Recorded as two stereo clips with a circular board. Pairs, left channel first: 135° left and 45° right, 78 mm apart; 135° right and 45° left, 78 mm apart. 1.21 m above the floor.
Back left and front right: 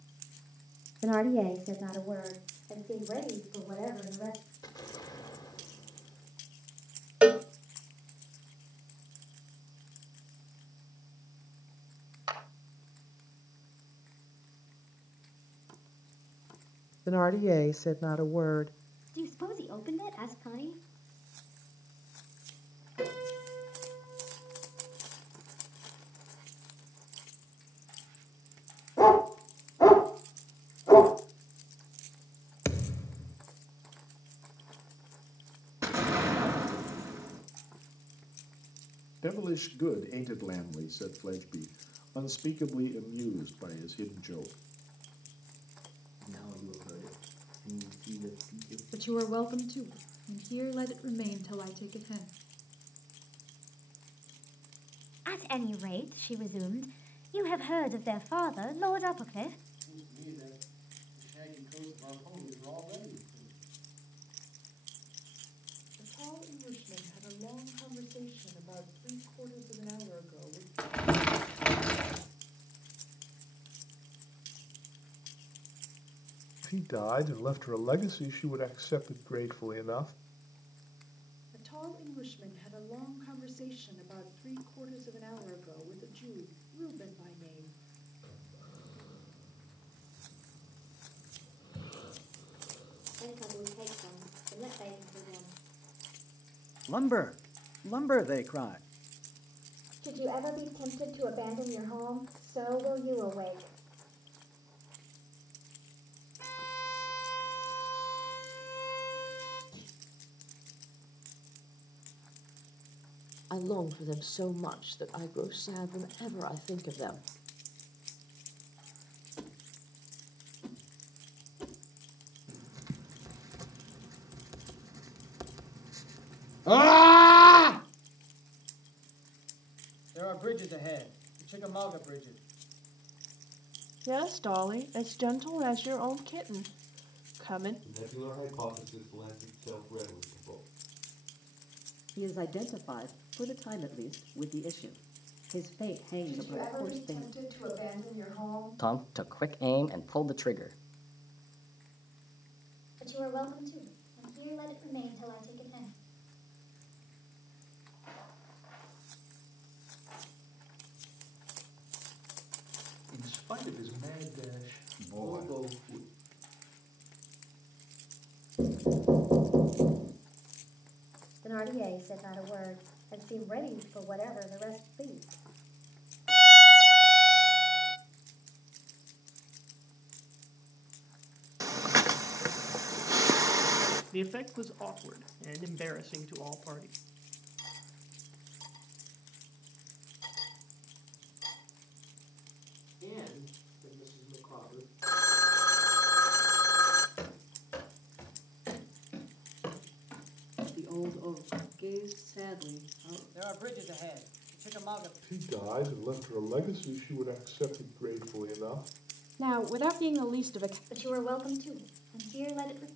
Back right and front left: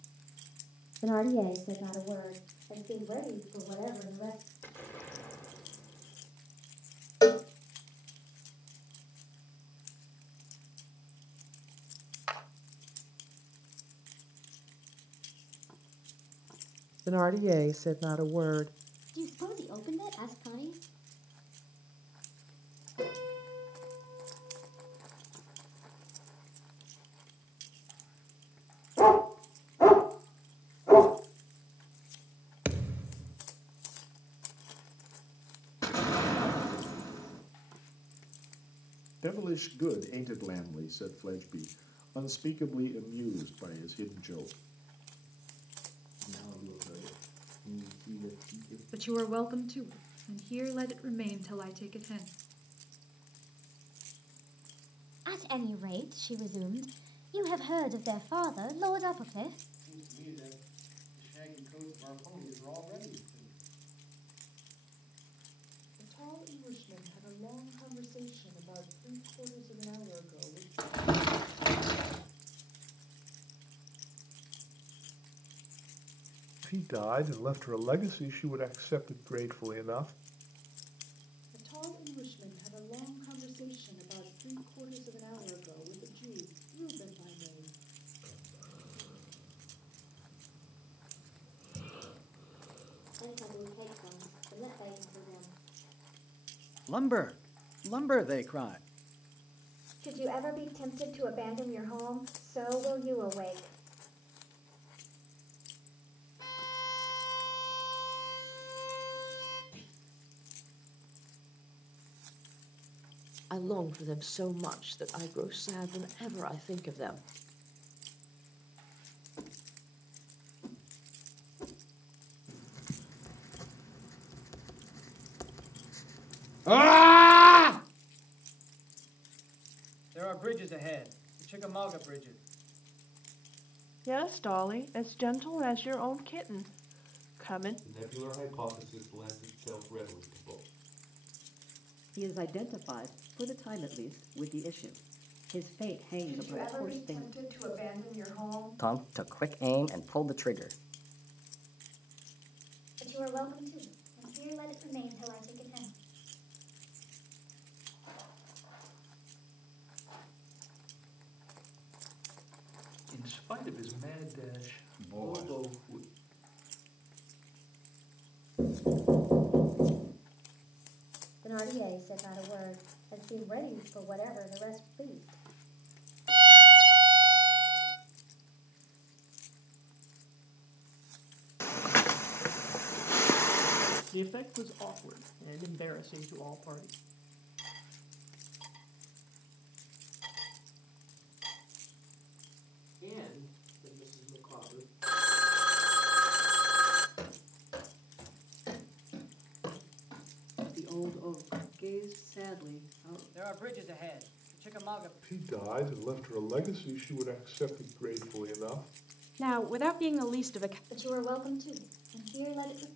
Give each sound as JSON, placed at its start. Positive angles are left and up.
{"t": 1.0, "sound": "a woman speaking", "azimuth_deg": -105, "distance_m": 0.8}
{"t": 4.6, "sound": "an explosion", "azimuth_deg": 165, "distance_m": 2.5}
{"t": 7.2, "sound": "a cowbell", "azimuth_deg": -115, "distance_m": 0.7}
{"t": 12.3, "sound": "a clap", "azimuth_deg": -30, "distance_m": 2.0}
{"t": 17.1, "sound": "a woman speaking", "azimuth_deg": 90, "distance_m": 0.5}
{"t": 19.1, "sound": "a woman speaking", "azimuth_deg": -165, "distance_m": 2.0}
{"t": 23.0, "sound": "a piano", "azimuth_deg": -120, "distance_m": 9.5}
{"t": 29.0, "sound": "a dog barking", "azimuth_deg": 175, "distance_m": 3.5}
{"t": 32.6, "sound": "a thud", "azimuth_deg": 100, "distance_m": 0.8}
{"t": 35.8, "sound": "an explosion", "azimuth_deg": -90, "distance_m": 3.5}
{"t": 39.2, "sound": "a man speaking", "azimuth_deg": 180, "distance_m": 1.4}
{"t": 46.2, "sound": "a man speaking", "azimuth_deg": -105, "distance_m": 10.0}
{"t": 48.9, "sound": "a woman speaking", "azimuth_deg": 135, "distance_m": 2.0}
{"t": 55.2, "sound": "a woman speaking", "azimuth_deg": 70, "distance_m": 0.6}
{"t": 59.8, "sound": "a man speaking", "azimuth_deg": -65, "distance_m": 6.0}
{"t": 66.0, "sound": "a woman speaking", "azimuth_deg": -155, "distance_m": 4.0}
{"t": 70.8, "sound": "crumpling", "azimuth_deg": -145, "distance_m": 2.5}
{"t": 76.6, "sound": "a man speaking", "azimuth_deg": 100, "distance_m": 0.6}
{"t": 81.5, "sound": "a woman speaking", "azimuth_deg": -135, "distance_m": 3.0}
{"t": 88.2, "sound": "breathing", "azimuth_deg": 160, "distance_m": 5.0}
{"t": 93.2, "sound": "a woman speaking", "azimuth_deg": -115, "distance_m": 3.0}
{"t": 96.9, "sound": "a man speaking", "azimuth_deg": 155, "distance_m": 0.6}
{"t": 100.0, "sound": "a woman speaking", "azimuth_deg": -50, "distance_m": 2.5}
{"t": 106.4, "sound": "a violin", "azimuth_deg": -170, "distance_m": 2.0}
{"t": 109.7, "sound": "a clunk", "azimuth_deg": 160, "distance_m": 3.5}
{"t": 113.5, "sound": "a man speaking", "azimuth_deg": 140, "distance_m": 0.9}
{"t": 119.4, "sound": "a whoosh", "azimuth_deg": -120, "distance_m": 1.1}
{"t": 122.5, "sound": "writing", "azimuth_deg": -85, "distance_m": 0.8}
{"t": 126.7, "sound": "a scream", "azimuth_deg": 155, "distance_m": 1.2}
{"t": 130.2, "sound": "a man speaking", "azimuth_deg": 145, "distance_m": 2.0}
{"t": 134.1, "sound": "a woman speaking", "azimuth_deg": -65, "distance_m": 0.7}
{"t": 137.8, "sound": "a man speaking", "azimuth_deg": 145, "distance_m": 8.0}
{"t": 142.2, "sound": "a man speaking", "azimuth_deg": 165, "distance_m": 0.9}
{"t": 146.3, "sound": "a woman speaking", "azimuth_deg": 170, "distance_m": 8.0}
{"t": 148.8, "sound": "a man speaking", "azimuth_deg": 170, "distance_m": 0.5}
{"t": 153.0, "sound": "a woman speaking", "azimuth_deg": 175, "distance_m": 5.5}
{"t": 157.9, "sound": "footsteps", "azimuth_deg": -155, "distance_m": 5.5}
{"t": 163.1, "sound": "a man speaking", "azimuth_deg": -60, "distance_m": 3.0}
{"t": 165.0, "sound": "a man speaking", "azimuth_deg": -15, "distance_m": 1.6}
{"t": 168.6, "sound": "knocking", "azimuth_deg": -20, "distance_m": 1.2}
{"t": 171.4, "sound": "a woman speaking", "azimuth_deg": -165, "distance_m": 3.0}
{"t": 176.3, "sound": "a violin", "azimuth_deg": 50, "distance_m": 0.5}
{"t": 181.6, "sound": "breathing", "azimuth_deg": -80, "distance_m": 0.6}
{"t": 184.1, "sound": "a man speaking", "azimuth_deg": -135, "distance_m": 1.1}
{"t": 187.6, "sound": "cutlery clinking", "azimuth_deg": 125, "distance_m": 1.0}
{"t": 193.0, "sound": "a woman speaking", "azimuth_deg": -175, "distance_m": 9.5}
{"t": 195.0, "sound": "a phone ringing", "azimuth_deg": 120, "distance_m": 0.7}
{"t": 197.2, "sound": "running footsteps", "azimuth_deg": -160, "distance_m": 8.5}
{"t": 200.7, "sound": "a woman speaking", "azimuth_deg": -75, "distance_m": 2.5}
{"t": 203.3, "sound": "a man speaking", "azimuth_deg": -25, "distance_m": 1.7}
{"t": 205.2, "sound": "a man speaking", "azimuth_deg": -55, "distance_m": 3.5}
{"t": 209.4, "sound": "a woman speaking", "azimuth_deg": -40, "distance_m": 1.0}
{"t": 210.9, "sound": "a woman speaking", "azimuth_deg": -150, "distance_m": 4.0}